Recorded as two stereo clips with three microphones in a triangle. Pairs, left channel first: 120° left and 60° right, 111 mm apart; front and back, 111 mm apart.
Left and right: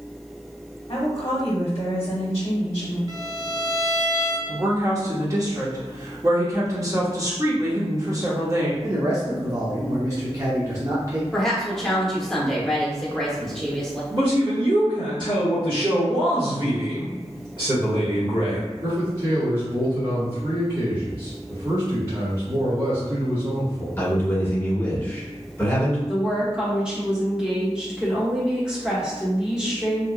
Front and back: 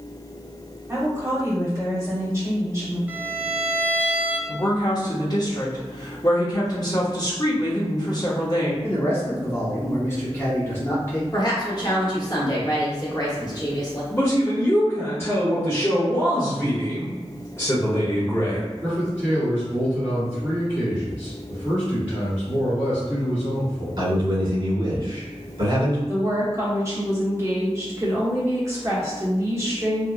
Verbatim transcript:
I will call you if there is any change. The workhouse in the district, where he kept himself discreetly hidden for several days. In the rest of the volume, where Mister Caddy does not take... Perhaps we'll challenge you someday, Ready, said Grace mischievously. But even you can't tell what the show was, Vivi, said the lady in gray. Griffith Taylor's bolted on three occasions. The first two times, more or less, due to his own fault. I will do anything you wish, but haven't... The work on which he was engaged could only be expressed in these strange...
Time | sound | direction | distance
0.9 | a woman speaking | 125° left | 0.8 m
3.1 | a violin | 105° right | 0.6 m
4.5 | a woman speaking | 20° right | 1.0 m
8.8 | a man speaking | 50° right | 0.7 m
11.3 | a woman speaking | 35° left | 1.1 m
14.1 | a man speaking | 60° right | 1.3 m
18.8 | a man speaking | 110° right | 1.7 m
24.0 | a man speaking | 170° right | 1.9 m
26.1 | a woman speaking | 135° right | 1.2 m